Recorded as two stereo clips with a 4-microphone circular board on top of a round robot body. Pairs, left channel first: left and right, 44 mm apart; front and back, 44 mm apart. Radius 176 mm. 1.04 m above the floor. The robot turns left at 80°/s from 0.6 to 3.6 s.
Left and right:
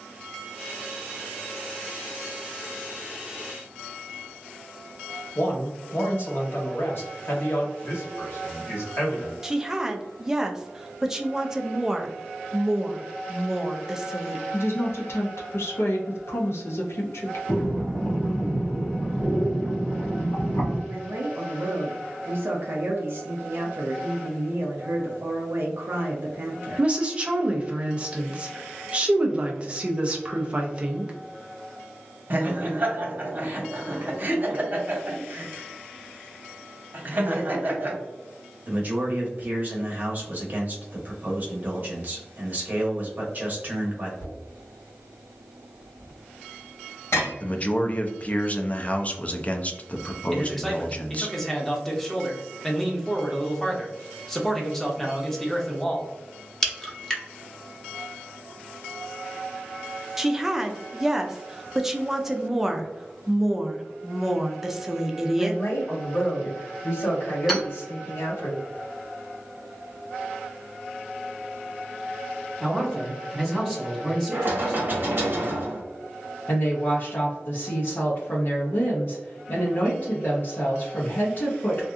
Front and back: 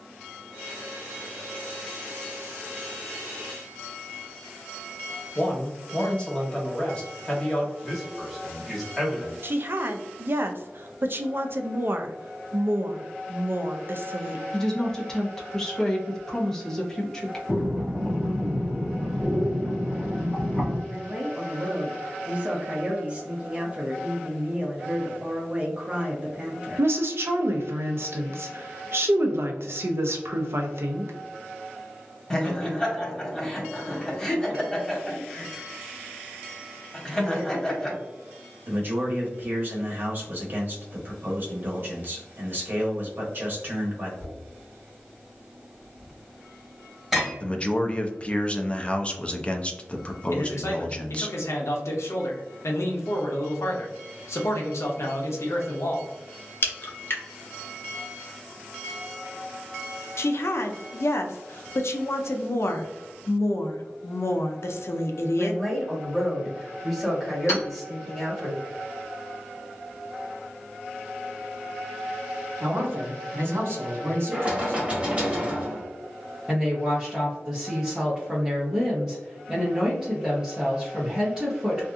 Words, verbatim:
One, more insolent than the rest, and the other... This person is evident. She had, yes, but she wanted more. More, more, the silly. He does not attempt to persuade with promises of future... Right on the road, we saw coyotes sneaking out for their evening meal and heard the faraway cry of the panther. Missus Charlie, for instance. She would like to see this proof, I think. The majority of peers in the House was against the proposed indulgence, and the scale was but just turned by the... The majority of peers in the House was against the proposed indulgence. He took his hand off Dick's shoulder and leaned forward a little farther, supporting himself now against the earthen wall. She had, yes, but she wanted more. More, more, the silly idiot. And late on the road, we saw coyotes sneaking out for... Now Arthur and his household were in search of... And they washed off the sea salt from their limbs and anointed themselves from head to foot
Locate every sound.
5.3 s a man speaking: 65° left, 1.2 m
7.8 s a man speaking: 95° left, 1.6 m
9.4 s a woman speaking: 165° right, 0.5 m
14.5 s a woman speaking: 80° left, 0.7 m
17.5 s breathing: 80° left, 1.5 m
20.9 s a woman speaking: 115° right, 0.6 m
26.8 s a woman speaking: 150° right, 0.5 m
32.3 s laughter: 70° right, 1.1 m
38.6 s a man speaking: 140° right, 1.0 m
44.2 s knocking: 100° left, 1.5 m
47.4 s a man speaking: 55° left, 0.6 m
50.3 s a man speaking: 10° left, 0.7 m
56.6 s a crack: 15° left, 1.1 m
60.2 s a woman speaking: 5° right, 0.5 m
65.4 s a woman speaking: 90° left, 1.5 m
67.5 s hammering: 5° right, 1.0 m
72.6 s a man speaking: 175° right, 1.3 m
74.3 s knocking: 120° right, 0.9 m
76.5 s a woman speaking: 105° left, 0.8 m